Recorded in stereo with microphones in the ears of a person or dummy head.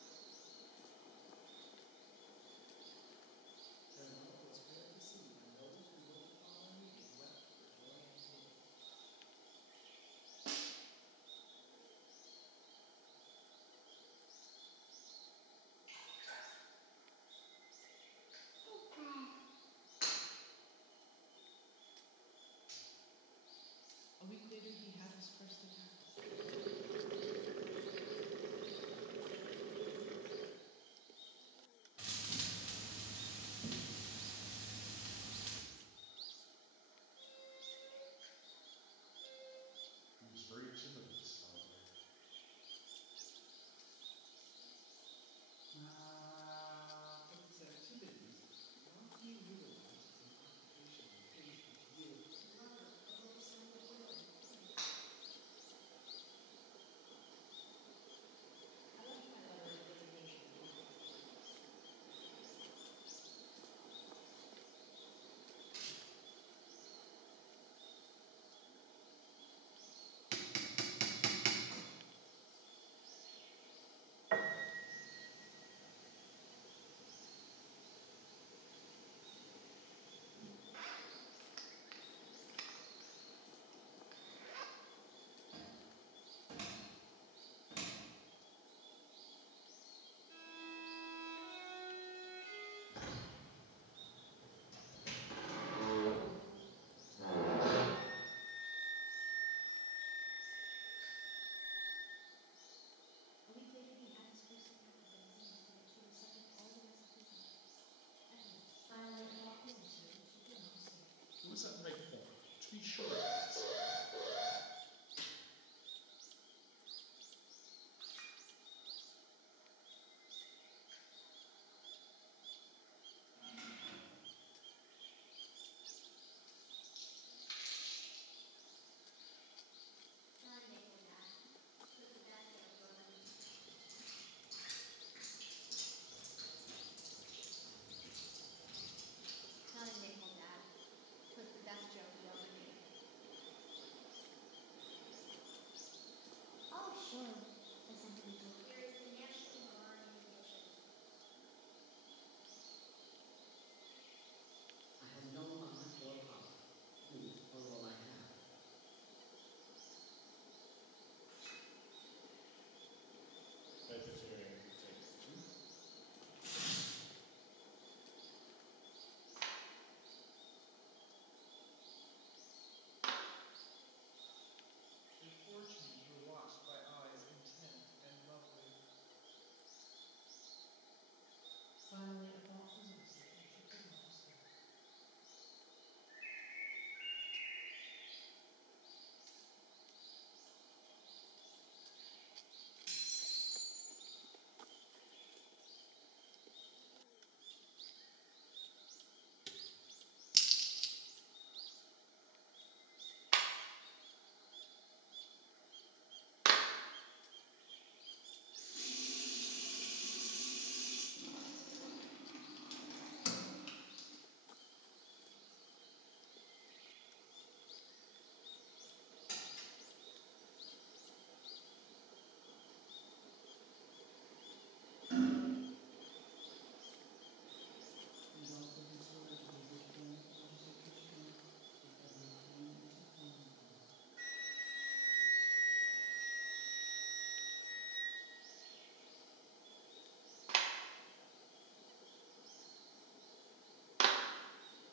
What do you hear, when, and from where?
4.0 s a man speaking: 60° left (ahead or behind), 1.3 m
10.5 s a snare drum: 75° right (ahead or behind), 0.7 m
15.9 s dripping: 25° left (ahead or behind), 2.5 m
18.6 s a child speaking: 20° left (ahead or behind), 1.4 m
20.0 s breaking glass: 45° left (ahead or behind), 2 m
22.7 s a dropped coin: 30° right (ahead or behind), 1.8 m
24.2 s a woman speaking: 40° left (ahead or behind), 0.9 m
26.2 s boiling: 50° right (ahead or behind), 0.5 m
32.0 s a thud: 5° right (ahead or behind), 1.9 m
37.2 s a squeak: 45° left (ahead or behind), 1.4 m
40.2 s a man speaking: 15° left (ahead or behind), 0.9 m
45.7 s frying: 35° left (ahead or behind), 1.0 m
47.3 s a man speaking: 55° left (ahead or behind), 3 m
52.4 s a woman speaking: 30° right (ahead or behind), 3 m
54.8 s breaking glass: 10° left (ahead or behind), 3 m
59.0 s a woman speaking: 45° left (ahead or behind), 1.5 m
65.7 s tearing paper: 55° right (ahead or behind), 1.1 m
70.3 s hammering: 45° right (ahead or behind), 0.5 m
71.7 s a sliding door: 35° right (ahead or behind), 0.9 m
74.3 s a piano: 60° right (ahead or behind), 0.6 m
80.7 s a zipper: 45° right (ahead or behind), 0.6 m
85.5 s a cupboard door: 40° right (ahead or behind), 1.3 m
90.3 s a violin: 15° right (ahead or behind), 1.1 m
92.9 s a door slam: 65° left (ahead or behind), 1.8 m
97.9 s a flute: 15° left (ahead or behind), 2.5 m
103.5 s a woman speaking: 30° left (ahead or behind), 0.8 m
108.9 s a woman speaking: 30° left (ahead or behind), 3.5 m
111.4 s a man speaking: 65° left (ahead or behind), 0.7 m
113.0 s an alarm: 20° left (ahead or behind), 1.1 m
115.2 s a gunshot: 45° left (ahead or behind), 0.7 m
118.0 s a clink: 10° left (ahead or behind), 1.1 m
123.3 s a drawer: 15° right (ahead or behind), 2 m
126.8 s a splash: 25° left (ahead or behind), 1.2 m
130.4 s a woman speaking: 60° left (ahead or behind), 1.5 m
133.2 s dripping: 50° left (ahead or behind), 1.9 m
139.7 s a woman speaking: 25° right (ahead or behind), 1.0 m
146.7 s a woman speaking: 5° left (ahead or behind), 0.6 m
148.6 s a woman speaking: 10° right (ahead or behind), 3.5 m
155.0 s a man speaking: 20° left (ahead or behind), 1.9 m
161.3 s a clink: 25° left (ahead or behind), 1.4 m
163.9 s tearing paper: 50° left (ahead or behind), 1.1 m
169.4 s a clap: 55° right (ahead or behind), 0.7 m
175.2 s a woman speaking: 30° right (ahead or behind), 1.3 m
181.9 s a woman speaking: 45° left (ahead or behind), 1.0 m
186.1 s a bird: 65° left (ahead or behind), 3 m
192.9 s dishes clattering: 45° right (ahead or behind), 1.6 m
199.5 s a crack: 5° left (ahead or behind), 0.7 m
203.3 s a clap: 55° right (ahead or behind), 0.5 m
208.6 s a running tap: 20° left (ahead or behind), 1.4 m
211.2 s a splash: 35° left (ahead or behind), 1.4 m
213.2 s a sliding door: 80° left, 0.5 m
219.3 s crumpling: 60° left (ahead or behind), 3 m
225.1 s hammering: 70° right (ahead or behind), 1.5 m
228.3 s a woman speaking: 75° right (ahead or behind), 1.0 m
234.2 s a flute: 30° right (ahead or behind), 1.4 m
240.5 s a clap: 35° right (ahead or behind), 0.6 m